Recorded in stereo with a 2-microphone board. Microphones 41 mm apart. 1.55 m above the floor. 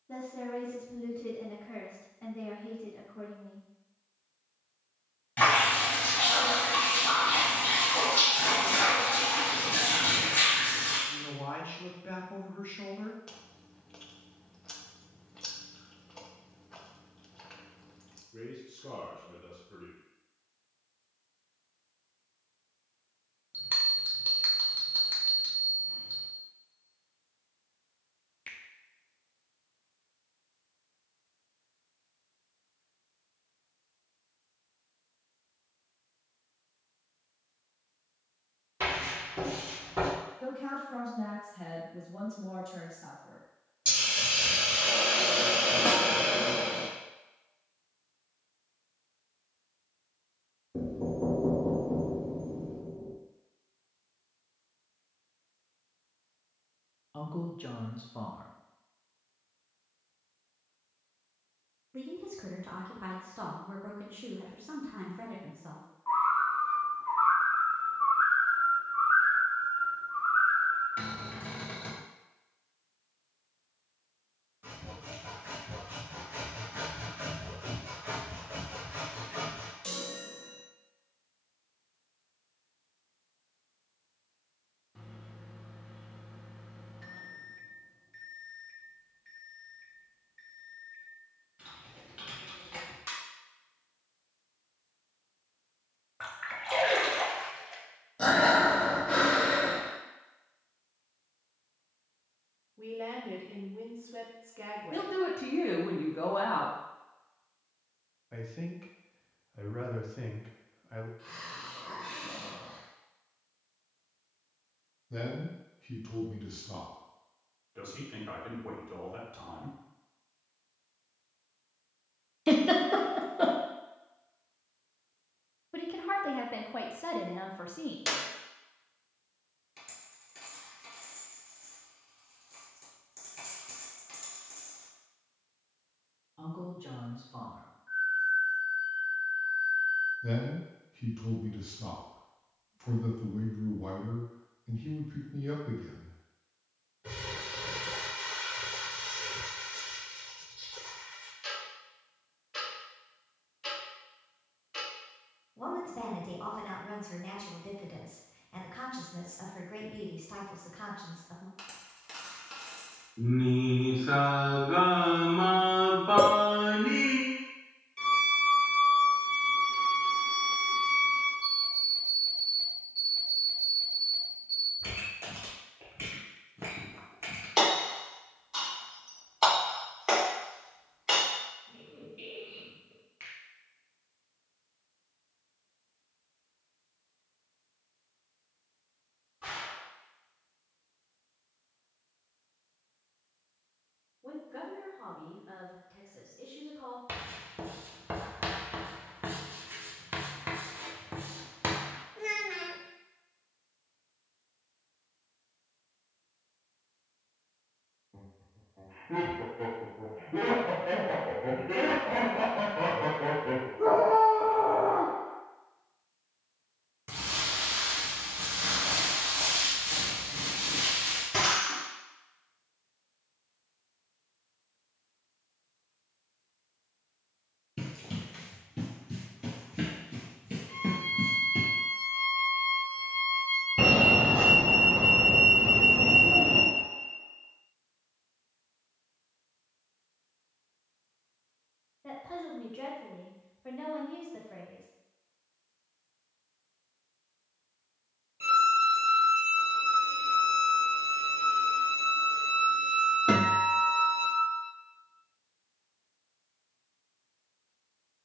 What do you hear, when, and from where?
0.1 s a woman speaking: 50° left (ahead or behind), 0.9 m
5.4 s dripping: 35° left (ahead or behind), 1.8 m
11.1 s a man speaking: 55° left (ahead or behind), 0.8 m
13.3 s chewing: 10° left (ahead or behind), 0.6 m
18.3 s a man speaking: 15° right (ahead or behind), 1.5 m
23.5 s a bell: 50° right (ahead or behind), 0.7 m
28.5 s a finger snap: 30° left (ahead or behind), 0.6 m
38.8 s writing: 75° right (ahead or behind), 1.9 m
40.4 s a woman speaking: centre (ahead or behind), 1.3 m
43.9 s a hiss: 25° right (ahead or behind), 1.8 m
45.9 s a snare drum: 40° left (ahead or behind), 1.4 m
50.7 s knocking: 20° left (ahead or behind), 0.7 m
57.1 s a man speaking: 35° left (ahead or behind), 0.6 m
61.9 s a woman speaking: 65° right (ahead or behind), 0.7 m
66.1 s a bird: 65° left (ahead or behind), 0.9 m
71.0 s a cupboard door: 35° left (ahead or behind), 0.9 m
74.6 s sawing: 55° right (ahead or behind), 1.0 m
79.8 s a chime: 15° left (ahead or behind), 0.5 m
85.0 s a microwave: centre (ahead or behind), 0.5 m
91.6 s typing on a keyboard: 30° right (ahead or behind), 1.5 m
93.1 s a ringtone: 75° right (ahead or behind), 1.6 m
96.2 s a splash: 10° right (ahead or behind), 0.7 m
98.2 s breathing: 25° left (ahead or behind), 1.0 m
102.8 s a woman speaking: 70° right (ahead or behind), 0.8 m
104.9 s a woman speaking: 70° left (ahead or behind), 0.8 m
108.3 s a man speaking: centre (ahead or behind), 0.8 m
111.2 s a hiss: 15° left (ahead or behind), 1.1 m
115.1 s a man speaking: 5° left (ahead or behind), 1.1 m
117.8 s a man speaking: 50° right (ahead or behind), 1.4 m
122.5 s a giggle: 20° right (ahead or behind), 0.7 m
125.7 s a woman speaking: 55° left (ahead or behind), 0.5 m
128.1 s a clap: centre (ahead or behind), 0.6 m
129.8 s a dropped coin: 5° right (ahead or behind), 1.6 m
136.4 s a man speaking: 80° right, 1.9 m
137.9 s a flute: 45° right (ahead or behind), 1.5 m
140.2 s a man speaking: 10° right (ahead or behind), 1.4 m
147.0 s crumpling: 40° right (ahead or behind), 1.3 m
151.4 s ticking: centre (ahead or behind), 0.9 m
155.6 s a woman speaking: 20° left (ahead or behind), 1.1 m
161.6 s a dropped coin: 10° right (ahead or behind), 0.9 m
163.2 s singing: 35° right (ahead or behind), 1.8 m
166.2 s a clink: 45° right (ahead or behind), 1.2 m
168.0 s a violin: 20° left (ahead or behind), 0.8 m
171.4 s an alarm clock: 20° right (ahead or behind), 1.5 m
174.8 s a pop: 85° right, 1.0 m
177.6 s hammering: 10° right (ahead or behind), 1.9 m
181.7 s a squeak: 45° right (ahead or behind), 1.9 m
183.2 s a finger snap: 75° right (ahead or behind), 1.1 m
189.4 s a gunshot: 30° right (ahead or behind), 1.7 m
194.2 s a woman speaking: 80° right, 1.8 m
197.1 s writing: 60° right (ahead or behind), 0.5 m
202.2 s a child speaking: 15° right (ahead or behind), 0.5 m
208.1 s laughter: 55° right (ahead or behind), 2.0 m
213.8 s a scream: 75° right (ahead or behind), 1.4 m
217.1 s crumpling: 65° right (ahead or behind), 0.7 m
221.3 s breaking glass: 5° right (ahead or behind), 1.6 m
227.8 s running footsteps: 10° left (ahead or behind), 1.8 m; by 231.7 s 45° right (ahead or behind), 2 m
230.7 s a violin: 55° left (ahead or behind), 0.5 m
233.8 s a fire alarm: 25° right (ahead or behind), 1.1 m
242.0 s a woman speaking: 25° left (ahead or behind), 1.1 m
248.4 s a violin: 65° right (ahead or behind), 1.0 m
253.3 s a guitar: 10° right (ahead or behind), 1.2 m